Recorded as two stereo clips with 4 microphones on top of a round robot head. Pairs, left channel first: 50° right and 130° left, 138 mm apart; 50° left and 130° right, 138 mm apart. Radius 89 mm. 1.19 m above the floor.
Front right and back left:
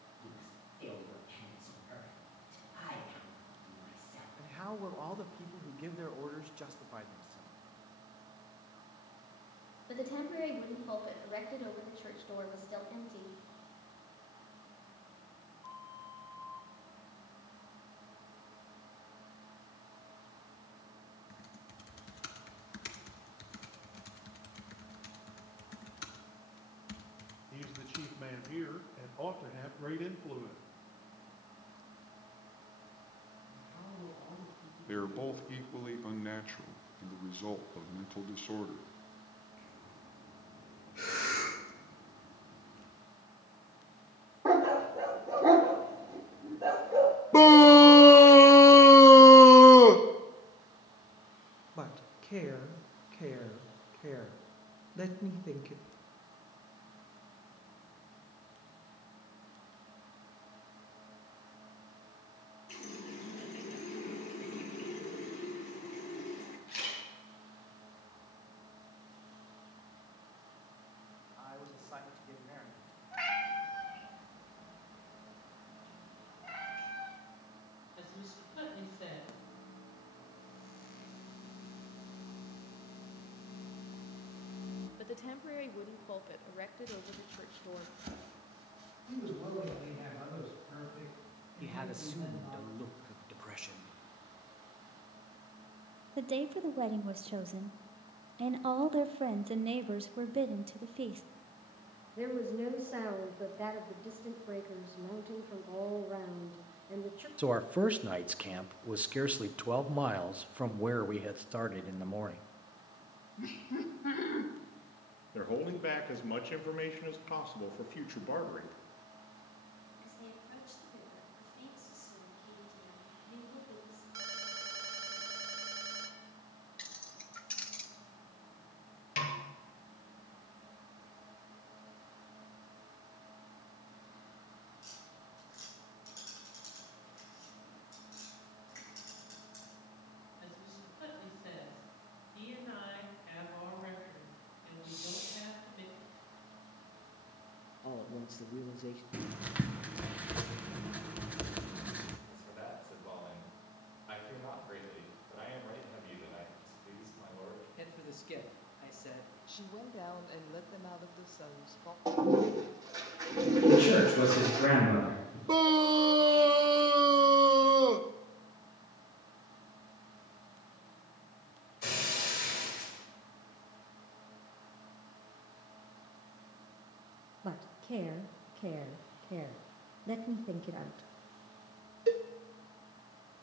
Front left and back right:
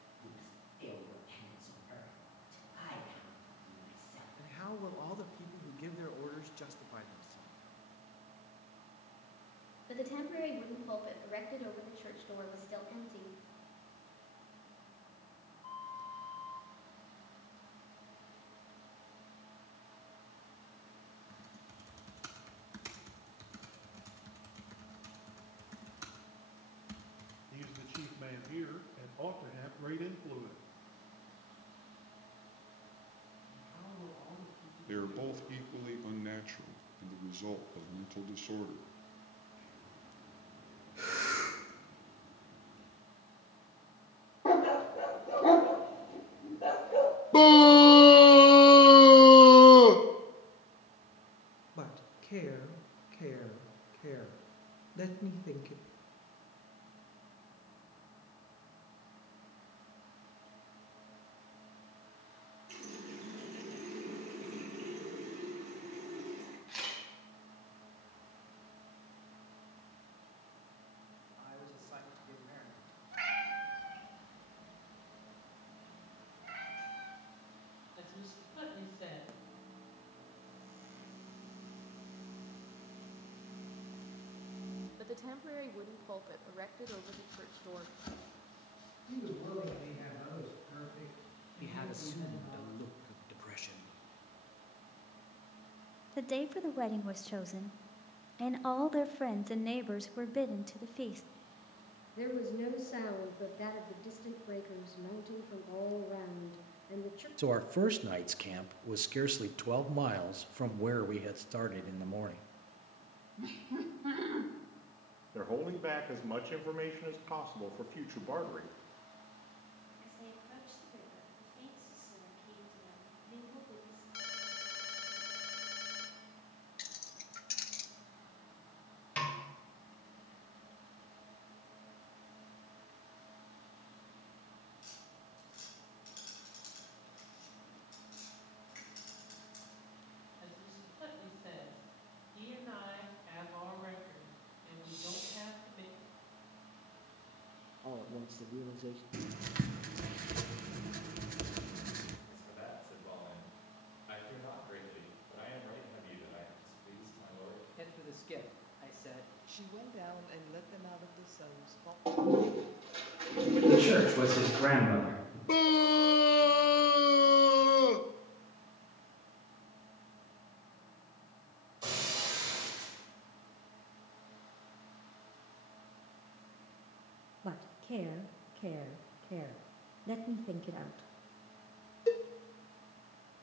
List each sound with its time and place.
0.2 s a woman speaking: 25° left, 7.5 m
4.4 s a man speaking: 45° left, 0.9 m
9.9 s a woman speaking: 5° left, 2 m
15.6 s a flute: 15° left, 1.2 m
21.3 s typing on a keyboard: 60° right, 0.8 m
27.5 s a man speaking: 140° right, 0.9 m
33.5 s a man speaking: 5° right, 6 m
34.9 s a man speaking: 130° right, 0.8 m
39.6 s breathing: 55° right, 5 m
44.5 s a dog barking: 70° left, 0.9 m
47.3 s a scream: 10° left, 0.6 m
51.8 s a woman speaking: 35° left, 1.1 m
55.8 s whispering: 5° right, 7.5 m
62.7 s a running tap: 90° right, 1.7 m
66.7 s a camera shutter: 35° right, 4.5 m
71.4 s a man speaking: 150° right, 2.5 m
73.1 s a cat meowing: 135° right, 2.5 m
78.0 s a woman speaking: 5° right, 5 m
79.3 s a microwave: 55° right, 1.2 m
85.0 s a woman speaking: 70° right, 0.7 m
86.9 s chopping: 95° left, 1.2 m
89.0 s a man speaking: 50° left, 7 m
91.6 s a man speaking: 45° left, 1.1 m
96.2 s a woman speaking: 140° left, 0.7 m
102.2 s a woman speaking: 55° left, 1.6 m
107.4 s a man speaking: 150° right, 0.5 m
113.4 s laughter: 80° right, 1.4 m
115.3 s a man speaking: 55° right, 1.3 m
120.0 s a woman speaking: 50° right, 4 m
124.1 s a ringtone: 60° left, 0.9 m
126.8 s keys jangling: 30° left, 0.5 m
129.2 s a snare drum: 30° right, 2 m
134.8 s tapping: 20° left, 5 m
140.4 s a woman speaking: 55° right, 5 m
144.8 s a hiss: 50° right, 4 m
147.8 s a man speaking: 75° right, 1.0 m
149.1 s writing: 150° right, 0.7 m
152.3 s a man speaking: 35° left, 5 m
157.8 s a man speaking: 30° right, 1.5 m
159.5 s a woman speaking: 110° right, 1.1 m
162.1 s a toilet flushing: 170° right, 1.2 m
163.7 s a man speaking: 35° right, 3 m
165.5 s a scream: 65° left, 0.7 m
171.8 s breaking glass: 70° right, 2 m
177.4 s a woman speaking: 175° right, 0.7 m
182.1 s a cowbell: 120° left, 0.8 m